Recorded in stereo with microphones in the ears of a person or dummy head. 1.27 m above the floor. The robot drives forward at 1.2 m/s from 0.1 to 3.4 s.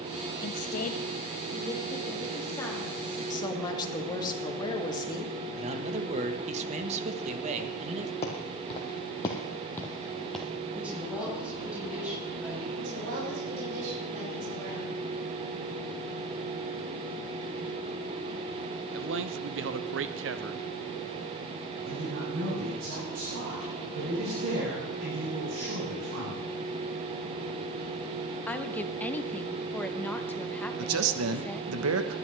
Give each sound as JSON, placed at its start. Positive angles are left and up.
{"t": 0.4, "sound": "a woman speaking", "side_deg": 60, "distance_m": 0.9}
{"t": 3.3, "sound": "a woman speaking", "side_deg": 20, "distance_m": 2.5}
{"t": 5.6, "sound": "a man speaking", "side_deg": -35, "distance_m": 1.5}
{"t": 8.2, "sound": "footsteps", "side_deg": 35, "distance_m": 3.0}
{"t": 10.7, "sound": "a woman speaking", "side_deg": -5, "distance_m": 8.5}
{"t": 12.8, "sound": "a woman speaking", "side_deg": -50, "distance_m": 6.5}
{"t": 18.9, "sound": "a man speaking", "side_deg": -65, "distance_m": 0.8}
{"t": 21.9, "sound": "a woman speaking", "side_deg": -55, "distance_m": 7.5}
{"t": 28.5, "sound": "a woman speaking", "side_deg": 10, "distance_m": 0.9}
{"t": 30.8, "sound": "a man speaking", "side_deg": -80, "distance_m": 1.2}